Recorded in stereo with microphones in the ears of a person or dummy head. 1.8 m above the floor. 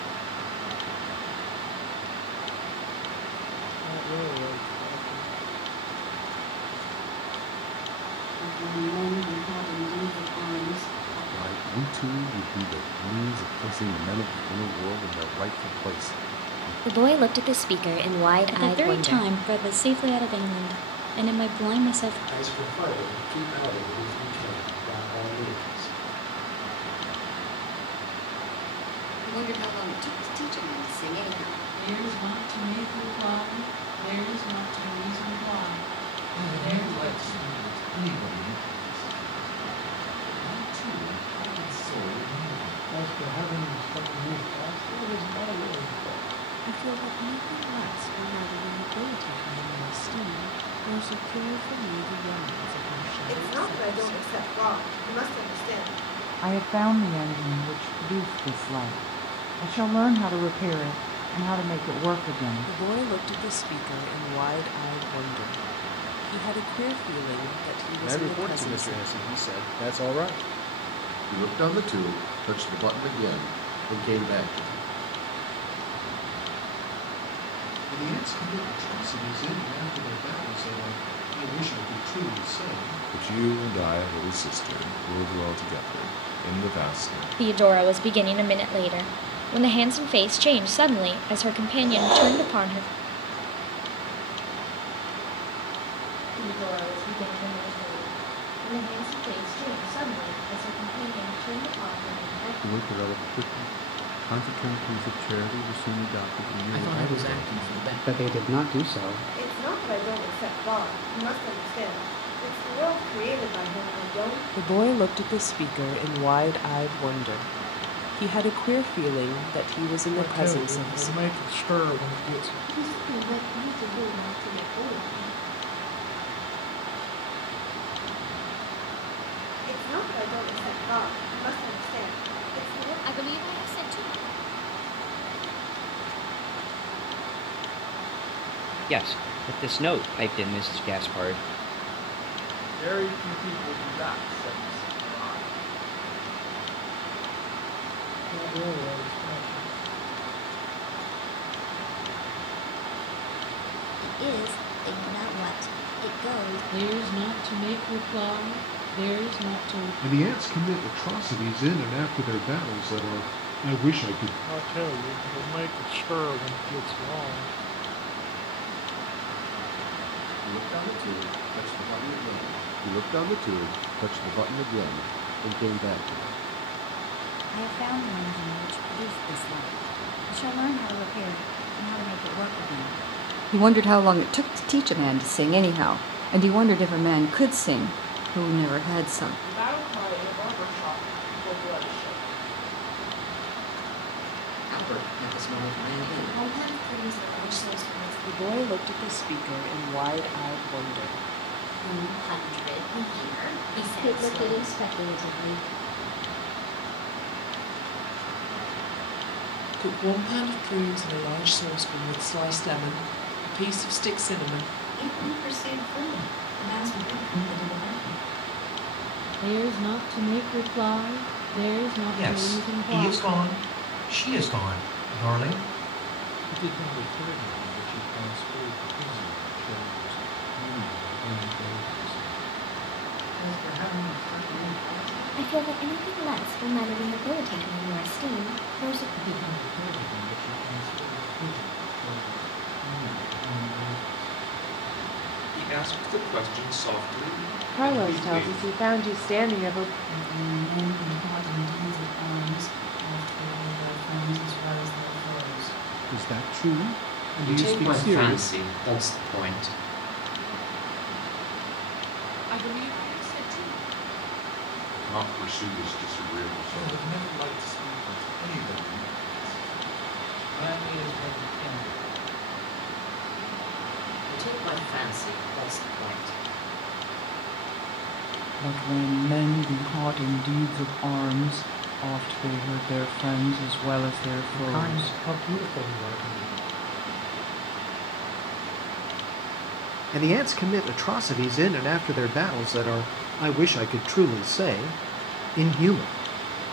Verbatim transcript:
You two would be the means of placing the men of the inner world in their rightful place. The boy looked at the speaker in wide-eyed wonder. At the very time Fred was safely out of England, and in my blindness of... Thanks for fighting to keep out of it if you can, by all means. I wondered how long it took to teach him how to sing anyhow. There's not to make reply, there's not to reason why. There's what to anybody. As for having something new faster, it is not a really fault. I feel that nothing less will now rehabilitate me in my esteem, nor secure for me the yearnings of my shadow. It's not that I don't accept God. You must understand. I have found the engine which produced this light. I shall learn how to repair it and how to make it work again. The boy looked at the speaker in wide-eyed wonder. He had a queer feeling that he was in the presence of... Mister Hesse, he said, that's all right. He looked down the tube, touched the button again, and came back to me. Well, the ants commit atrocities in and after their battles that I wish I could truly say. But you and I, little sister, will dwell together in the vastness. Theodora was beginning a minute later, when the handsome face changed suddenly as her companion turned upon her. Theodora was beginning a minute later, when the handsome face changed suddenly as her companion turned upon her. The work developed quickly. Consequences of charity were soon adopted in Europe. I thought I was acting for the best. But they did not do so. It's not that I don't accept God. You must understand. It's the world created by him and I don't. The boy looked at the speaker in wide-eyed wonder. He had a queer feeling that he was in the I presence of... It'll make it stir when it gets... There's something that you need to do not to get old. It's not that I don't accept God. You must understand. It's the world... I believe I have said too much. Yes, but this note, piped in Missus Gaspard. Very few people do that, said Missus Gaspard. Not really, I was watching. It is, they know not what. It goes. There is not to make reply, there is not to... And the ants commit atrocities in and after their battles that are... I wish I could... I'll tell you, it'll make it stir when it gets long. You looked down the tube, touched the button again. You looked down the tube, touched the button again, and came back to it. I have found the engine which produced this light. I shall learn how to repair it and how to make it work again. He wondered how long it took to teach a man to sing anyhow, and he wondered if a man could sing who never had sung. The battle cry in a barber shop for bloodshed. Albert, at this moment, ran in. All kinds of things that I wish those were. The boy looked at the speaker in wide-eyed wonder. One hundred a year, he said. He looked at him speculatively. Cook one pound of prunes in a large saucepan with sliced lemon, a piece of stick cinnamon. If we pursued food, the mouse would never come into the garden. There is not to make reply, there is not yes, to reason why. He is gone. She is gone, darling. It did not occur to me that she transferred the prison chambers and days. As for having certain I feel that anything less will neither rehabilitate me in your esteem, nor should it did not occur to me that she transferred the prison chambers. He asked the question softly. Carlos tells us he found you standing over... Is that true? And do you take my fancy, that's the point. I believe I have said too. Not pursue this disagreeable subject. I would never like to speak with anybody. Family is what you can. You take my fancy, that's the point. But when men do hot in deeds of arms, oft they hurt their friends as well as their foes. Kind, how beautiful you are to me. And the ants commit atrocities in and after their battles that are, I wish I could truly say, inhuman.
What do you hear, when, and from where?
3.8 s a man speaking: 40° left (ahead or behind), 0.6 m
8.4 s a woman speaking: 5° left (ahead or behind), 5 m
11.3 s a man speaking: 20° right (ahead or behind), 0.6 m
16.9 s a woman speaking: 55° right (ahead or behind), 0.7 m
18.5 s a woman speaking: 35° right (ahead or behind), 0.8 m
22.3 s a man speaking: 80° left, 5.5 m
29.2 s a woman speaking: 65° left (ahead or behind), 5 m
31.8 s a woman speaking: 60° right (ahead or behind), 3.5 m
36.4 s a man speaking: 55° right (ahead or behind), 2 m
42.9 s a man speaking: 35° left (ahead or behind), 2.0 m
46.6 s a woman speaking: 65° right (ahead or behind), 0.7 m
53.3 s a woman speaking: 85° left, 5.5 m
56.4 s a woman speaking: 10° right (ahead or behind), 0.8 m
62.7 s a woman speaking: 65° left (ahead or behind), 0.8 m
68.0 s a man speaking: 15° left (ahead or behind), 0.9 m
71.3 s a man speaking: 80° right, 1.6 m
77.9 s a man speaking: 15° left (ahead or behind), 2 m
83.1 s a man speaking: 50° left (ahead or behind), 1.1 m
87.4 s a woman speaking: 35° right (ahead or behind), 0.7 m
91.8 s a whoosh: 35° right (ahead or behind), 2.5 m
96.4 s a woman speaking: 10° left (ahead or behind), 3.5 m
102.6 s a man speaking: 45° left (ahead or behind), 0.6 m
106.7 s a man speaking: 65° right (ahead or behind), 1.5 m
108.1 s a man speaking: 10° right (ahead or behind), 1.0 m
109.4 s a woman speaking: 20° left (ahead or behind), 3.5 m
114.6 s a woman speaking: 30° left (ahead or behind), 0.6 m
120.1 s a man speaking: 60° left (ahead or behind), 1.4 m
122.7 s a woman speaking: 65° right (ahead or behind), 3 m
129.7 s a woman speaking: 45° right (ahead or behind), 3.5 m
133.1 s a woman speaking: 20° left (ahead or behind), 1.2 m
138.9 s a man speaking: centre (ahead or behind), 0.5 m
142.8 s a woman speaking: 10° left (ahead or behind), 2 m
148.3 s a man speaking: 15° left (ahead or behind), 1.5 m
154.0 s a woman speaking: 65° left (ahead or behind), 1.1 m
156.7 s a woman speaking: 35° right (ahead or behind), 1.1 m
160.0 s a man speaking: 5° right (ahead or behind), 0.8 m
164.5 s a man speaking: centre (ahead or behind), 0.6 m
170.4 s a man speaking: 65° right (ahead or behind), 2 m
172.8 s a man speaking: 85° right, 0.5 m
177.5 s a woman speaking: 40° left (ahead or behind), 0.9 m
183.5 s a woman speaking: 25° right (ahead or behind), 0.6 m
189.5 s a woman speaking: 35° left (ahead or behind), 3.5 m
194.7 s a man speaking: 80° left, 3 m
196.2 s a woman speaking: 70° right (ahead or behind), 3 m
198.3 s a woman speaking: 15° right (ahead or behind), 1.5 m
201.8 s a woman speaking: 80° left, 6 m
204.0 s a woman speaking: 70° left (ahead or behind), 1.2 m
209.8 s a woman speaking: 55° left (ahead or behind), 2 m
215.0 s a woman speaking: 35° left (ahead or behind), 5.5 m
219.4 s a woman speaking: 30° right (ahead or behind), 0.6 m
222.1 s a man speaking: centre (ahead or behind), 5.5 m
226.5 s a man speaking: 45° left (ahead or behind), 1.4 m
233.4 s a man speaking: 75° left (ahead or behind), 3 m
235.4 s a woman speaking: 10° left (ahead or behind), 2 m
239.2 s a man speaking: 75° right (ahead or behind), 1.7 m
245.6 s a man speaking: 85° left, 6 m
247.7 s a woman speaking: 5° left (ahead or behind), 0.8 m
250.1 s a woman speaking: 80° right, 3 m
256.1 s a man speaking: 40° right (ahead or behind), 0.5 m
257.4 s a woman speaking: 65° left (ahead or behind), 5 m
262.5 s a woman speaking: 50° right (ahead or behind), 2.5 m
264.9 s a man speaking: 5° right (ahead or behind), 4.5 m
266.7 s a man speaking: 45° left (ahead or behind), 3.5 m
270.6 s a woman speaking: 50° left (ahead or behind), 5.5 m
274.3 s a woman speaking: 80° left, 6 m
278.6 s a woman speaking: 10° left (ahead or behind), 1.2 m
284.5 s a man speaking: 5° left (ahead or behind), 1.8 m
290.1 s a man speaking: 15° right (ahead or behind), 0.6 m